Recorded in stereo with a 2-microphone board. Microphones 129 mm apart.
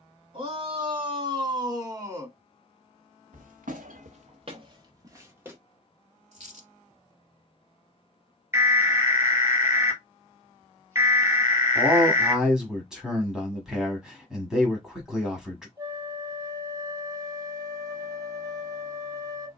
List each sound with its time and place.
0.3 s a shout: 40° right (ahead or behind), 1.7 m; by 2.3 s 20° right (ahead or behind), 1.4 m
3.3 s footsteps: 75° right (ahead or behind), 0.9 m; by 5.6 s 15° right (ahead or behind), 1.3 m
6.3 s a dropped coin: 60° right (ahead or behind), 0.9 m
8.5 s an alarm: 20° right (ahead or behind), 1.8 m
11.8 s a man speaking: 5° right (ahead or behind), 1.0 m
15.8 s a flute: 30° right (ahead or behind), 0.7 m